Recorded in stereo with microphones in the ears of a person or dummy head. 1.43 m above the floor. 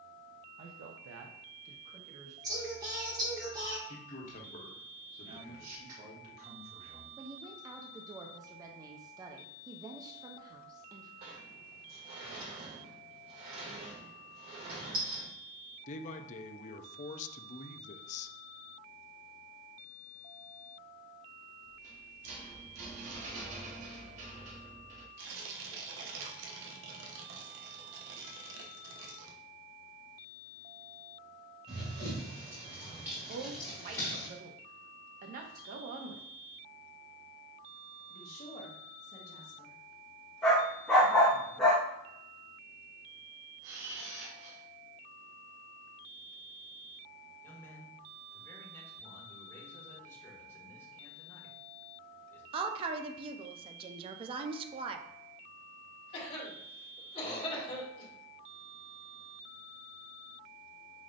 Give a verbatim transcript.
I felt that if cricketers Jingle bell, jingle bell. Keep your temper, said the And she tried to comfort him. When he went out of the door of Mister Redmayne's study, he vanished from the house and... Day by day, we are forced to believe this. Oh, wait a little. Enough to go on with. Be sure, said Jasper. Young men, the very next one who raises a disturbance in this camp tonight is... I'll carry the bugle, said Ginger, because I'm squire.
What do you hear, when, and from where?
0.6 s a man speaking: 40° right (ahead or behind), 0.6 m
2.4 s singing: 20° right (ahead or behind), 1.7 m
3.9 s a man speaking: 40° left (ahead or behind), 1.0 m
5.2 s a man speaking: 45° right (ahead or behind), 2 m
7.2 s a woman speaking: 20° right (ahead or behind), 0.6 m
11.2 s a sliding door: 60° right (ahead or behind), 1.8 m
15.9 s a man speaking: 40° left (ahead or behind), 0.5 m
21.6 s a rattle: 40° right (ahead or behind), 1.2 m
25.2 s tearing paper: 75° right (ahead or behind), 0.9 m
31.7 s running footsteps: 35° right (ahead or behind), 2.0 m; by 34.3 s 20° left (ahead or behind), 1.5 m
33.3 s a woman speaking: 50° right (ahead or behind), 0.8 m
38.1 s a woman speaking: 40° left (ahead or behind), 1.1 m
40.4 s a dog barking: 5° left (ahead or behind), 0.8 m
43.6 s a camera shutter: 70° right (ahead or behind), 2.0 m
47.4 s a man speaking: 15° left (ahead or behind), 1.9 m
52.5 s a woman speaking: 30° right (ahead or behind), 0.5 m
56.1 s a cough: 30° left (ahead or behind), 1.9 m